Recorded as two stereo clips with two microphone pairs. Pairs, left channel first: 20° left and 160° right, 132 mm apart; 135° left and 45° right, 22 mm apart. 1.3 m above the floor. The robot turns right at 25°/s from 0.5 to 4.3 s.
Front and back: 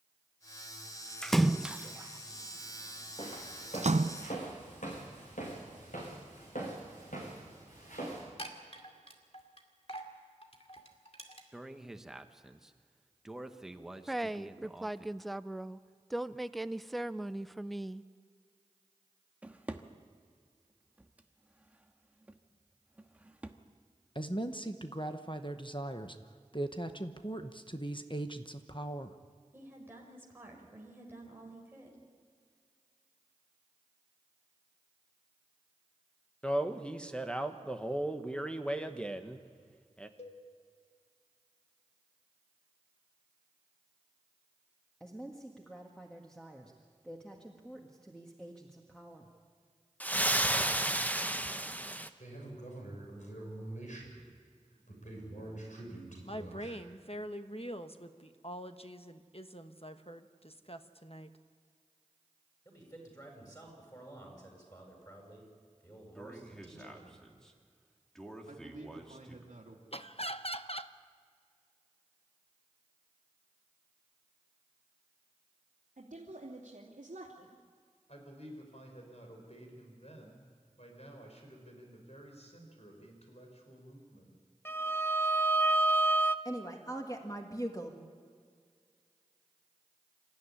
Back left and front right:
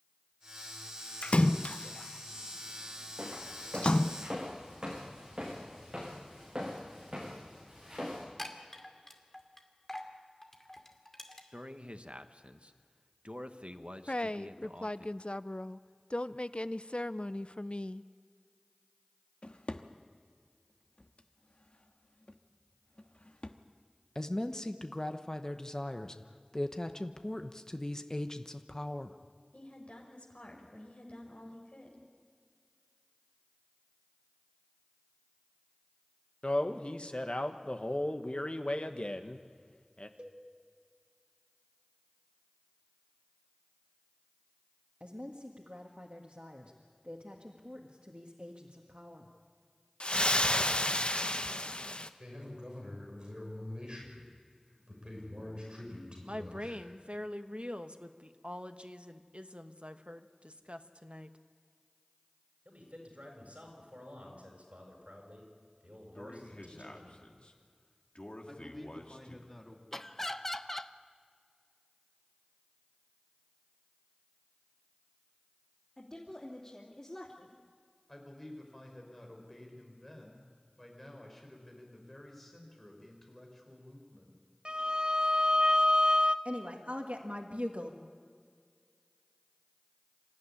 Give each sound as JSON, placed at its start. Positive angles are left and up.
{"t": 1.2, "sound": "a splash", "azimuth_deg": 105, "distance_m": 0.7}
{"t": 3.2, "sound": "footsteps", "azimuth_deg": -25, "distance_m": 5.5}
{"t": 8.4, "sound": "a chime", "azimuth_deg": 60, "distance_m": 2.5}
{"t": 11.5, "sound": "a man speaking", "azimuth_deg": -70, "distance_m": 1.0}
{"t": 14.1, "sound": "a woman speaking", "azimuth_deg": 110, "distance_m": 0.6}
{"t": 19.4, "sound": "a drawer", "azimuth_deg": 120, "distance_m": 1.1}
{"t": 24.1, "sound": "a woman speaking", "azimuth_deg": 70, "distance_m": 0.9}
{"t": 29.5, "sound": "a woman speaking", "azimuth_deg": 130, "distance_m": 4.5}
{"t": 36.4, "sound": "a man speaking", "azimuth_deg": 105, "distance_m": 1.4}
{"t": 40.2, "sound": "a cowbell", "azimuth_deg": -15, "distance_m": 1.7}
{"t": 45.0, "sound": "a woman speaking", "azimuth_deg": -65, "distance_m": 1.7}
{"t": 50.0, "sound": "a splash", "azimuth_deg": 100, "distance_m": 0.8}
{"t": 52.2, "sound": "a man speaking", "azimuth_deg": 5, "distance_m": 7.0}
{"t": 56.3, "sound": "a woman speaking", "azimuth_deg": -20, "distance_m": 1.1}
{"t": 62.6, "sound": "a man speaking", "azimuth_deg": -40, "distance_m": 6.5}
{"t": 66.2, "sound": "a man speaking", "azimuth_deg": 105, "distance_m": 3.0}
{"t": 68.5, "sound": "a man speaking", "azimuth_deg": -145, "distance_m": 2.5}
{"t": 69.9, "sound": "laughter", "azimuth_deg": 60, "distance_m": 0.8}
{"t": 76.0, "sound": "a woman speaking", "azimuth_deg": -170, "distance_m": 3.0}
{"t": 78.1, "sound": "a man speaking", "azimuth_deg": 55, "distance_m": 4.5}
{"t": 84.7, "sound": "a violin", "azimuth_deg": -40, "distance_m": 0.8}
{"t": 86.5, "sound": "a woman speaking", "azimuth_deg": -40, "distance_m": 2.5}